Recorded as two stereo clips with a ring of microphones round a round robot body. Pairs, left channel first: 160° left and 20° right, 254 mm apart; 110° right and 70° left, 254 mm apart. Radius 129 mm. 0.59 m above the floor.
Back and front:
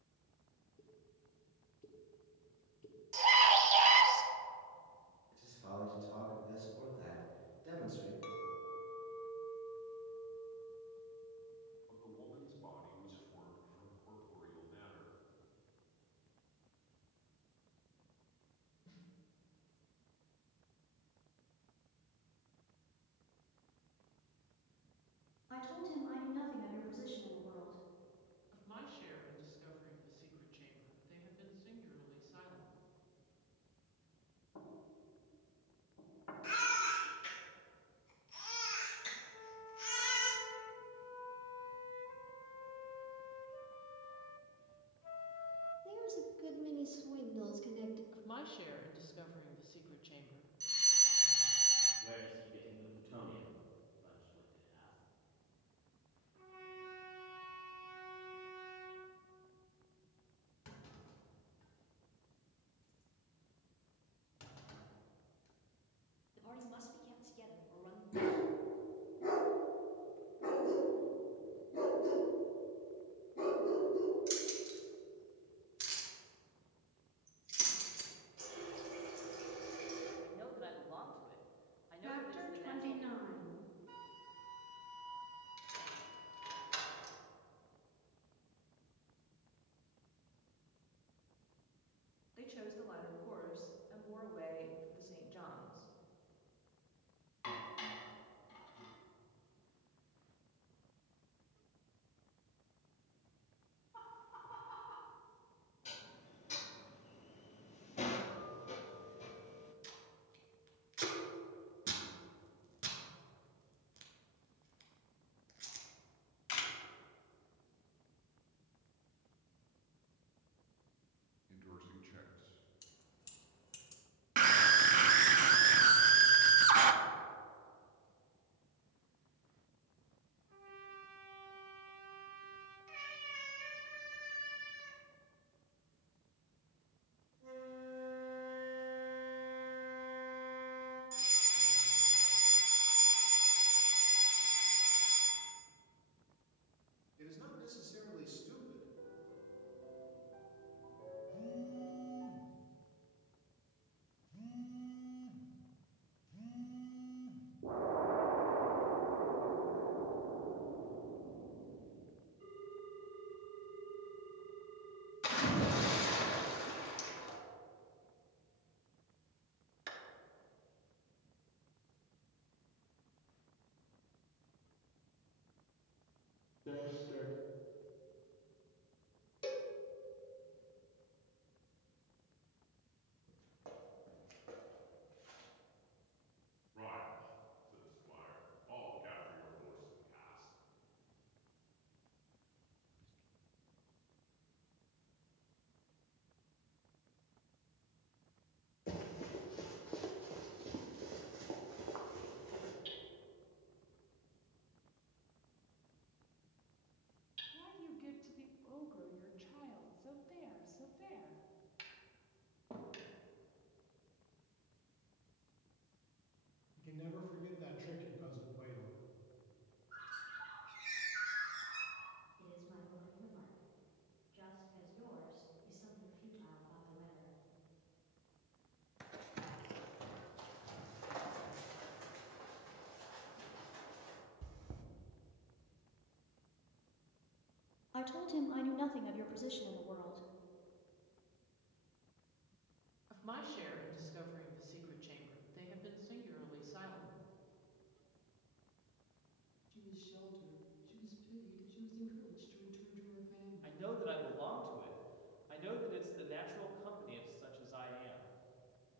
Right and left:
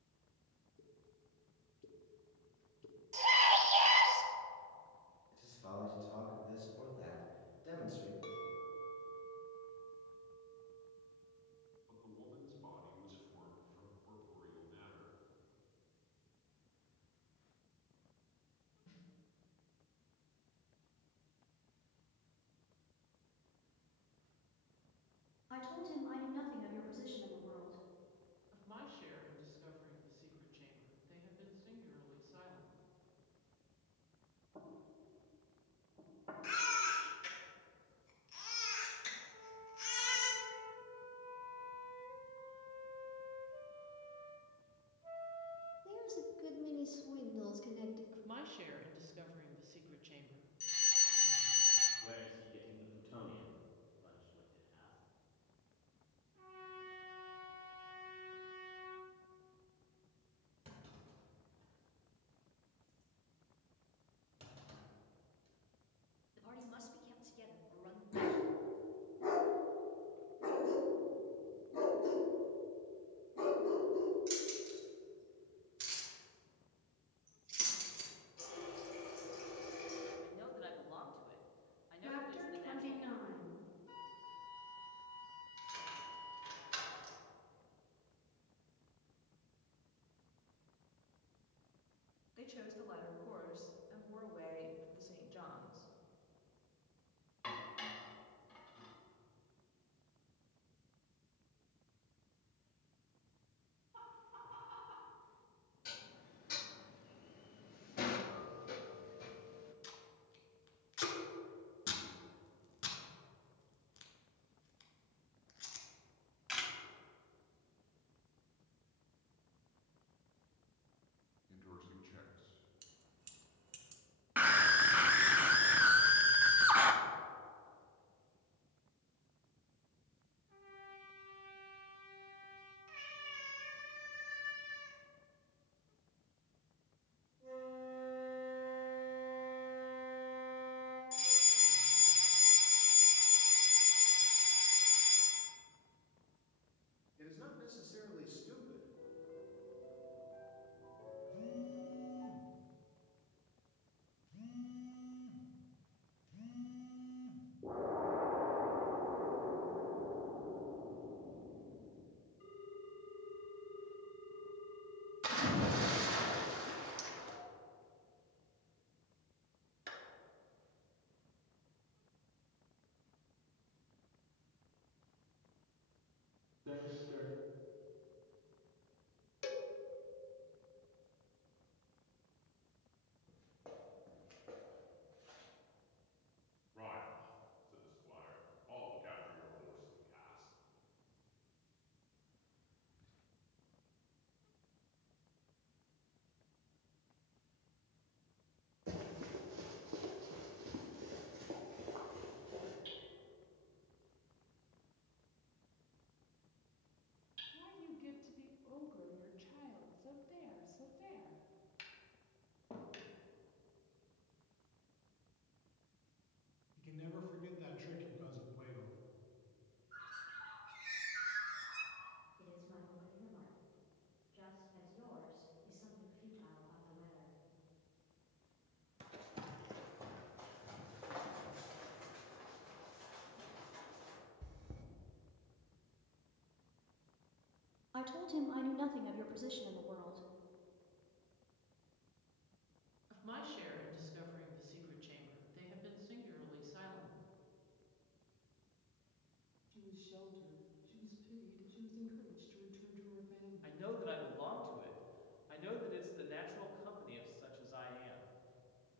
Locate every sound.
0.8 s a pop: 145° right, 1.0 m
3.1 s a scream: 20° left, 0.9 m
5.3 s a man speaking: 65° right, 2.5 m
8.2 s a clink: 175° left, 0.6 m
11.9 s a man speaking: 85° left, 2.5 m
18.9 s a snare drum: 130° right, 1.7 m
25.5 s a woman speaking: 160° right, 1.5 m
28.5 s a woman speaking: 10° right, 2 m
34.5 s knocking: 135° left, 1.1 m
36.4 s a baby crying: 135° right, 2.0 m
39.3 s a flute: 135° left, 0.5 m
45.9 s a woman speaking: 60° right, 0.8 m
48.1 s a woman speaking: 100° left, 0.7 m
50.6 s a fire alarm: 85° right, 2 m
52.0 s a man speaking: 60° right, 1.7 m
56.3 s a trumpet: 15° left, 2 m
60.6 s a clunk: 135° left, 1.4 m
66.4 s a woman speaking: 140° right, 1.4 m
68.1 s a dog barking: 140° right, 2 m
74.3 s keys jangling: 20° left, 1.8 m
78.4 s a running tap: 55° right, 3 m
80.2 s a man speaking: 105° right, 1.1 m
82.0 s a woman speaking: 60° right, 1.5 m
83.9 s a flute: 40° right, 1.2 m
85.6 s keys jangling: 30° left, 1.4 m
92.4 s a woman speaking: 120° right, 1.7 m
97.4 s dishes clattering: 165° left, 1.4 m
103.9 s laughter: 95° left, 0.9 m
105.8 s dishes clattering: 150° right, 0.5 m
109.8 s tape being pulled: 80° right, 1.2 m
116.5 s a camera shutter: 160° left, 1.3 m
121.5 s a man speaking: 50° right, 1.0 m
122.8 s keys jangling: 85° left, 0.9 m
124.4 s a scream: 10° right, 0.6 m
130.5 s a trumpet: 20° left, 1.3 m
132.9 s a cat meowing: 35° left, 2 m
137.4 s a flute: 15° right, 3 m
141.1 s a fire alarm: 95° right, 1.9 m
147.2 s a man speaking: 30° right, 2.5 m
149.0 s a piano: 60° right, 1.5 m
151.3 s a phone buzzing: 135° right, 1.0 m
157.6 s an explosion: 10° right, 0.9 m
162.4 s a ringtone: 95° right, 3 m
165.2 s a splash: 110° left, 1.3 m
169.9 s a clap: 20° left, 1.2 m
176.7 s footsteps: 95° left, 1.7 m
179.4 s a cowbell: 135° right, 0.9 m
183.3 s footsteps: 35° right, 1.8 m; by 185.5 s 5° right, 2.5 m
186.8 s a man speaking: 20° right, 1.9 m
192.9 s whispering: 35° right, 0.7 m
198.9 s running footsteps: 100° left, 1.4 m; by 202.7 s 5° right, 1.9 m
202.8 s hammering: 35° left, 2.5 m
207.5 s a woman speaking: 115° right, 1.3 m
211.8 s tapping: 70° right, 1.1 m
216.8 s a man speaking: 130° right, 2 m
219.9 s a bird: 15° left, 1.9 m
222.4 s a woman speaking: 35° right, 2.5 m
229.0 s running footsteps: 70° left, 0.5 m; by 234.2 s 20° right, 5.5 m
234.4 s chewing: 15° left, 0.6 m
237.9 s a woman speaking: 115° left, 0.7 m
243.1 s a woman speaking: 50° left, 1.4 m
249.7 s a woman speaking: 145° left, 1.7 m
253.6 s a man speaking: 75° right, 1.3 m